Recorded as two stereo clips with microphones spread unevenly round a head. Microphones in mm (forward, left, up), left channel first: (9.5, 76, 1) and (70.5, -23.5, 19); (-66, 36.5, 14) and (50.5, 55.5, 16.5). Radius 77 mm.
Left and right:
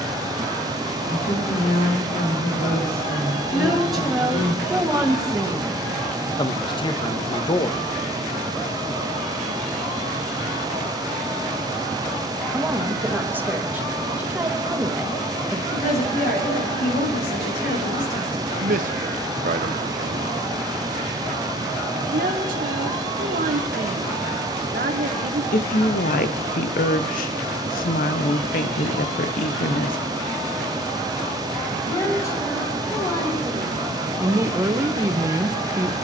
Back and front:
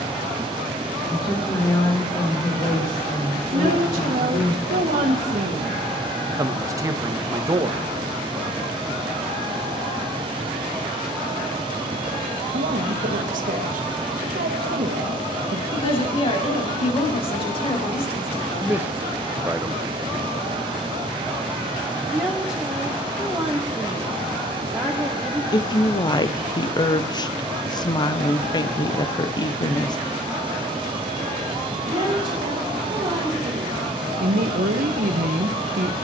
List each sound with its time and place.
1.1 s a woman speaking: 125° left, 4.5 m
3.5 s a woman speaking: 30° left, 2.5 m
6.4 s a man speaking: 70° left, 1.3 m
12.5 s a woman speaking: 15° left, 2 m
15.7 s a woman speaking: 150° left, 4.5 m
18.6 s a man speaking: 70° right, 0.9 m
22.1 s a woman speaking: 75° right, 1.4 m
25.5 s a woman speaking: 135° left, 1.1 m
31.9 s a woman speaking: 60° left, 5.5 m
34.2 s a woman speaking: 5° left, 1.4 m